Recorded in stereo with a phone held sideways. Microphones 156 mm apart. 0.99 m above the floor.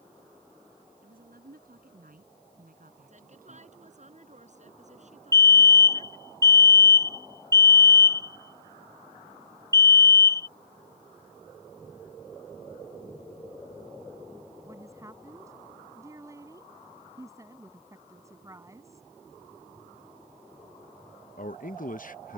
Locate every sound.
1.0 s a woman speaking: 70° right (ahead or behind)
3.1 s a woman speaking: 50° right (ahead or behind)
5.3 s a fire alarm: 20° left (ahead or behind)
14.7 s a woman speaking: 20° right (ahead or behind)
21.4 s a man speaking: 65° left (ahead or behind)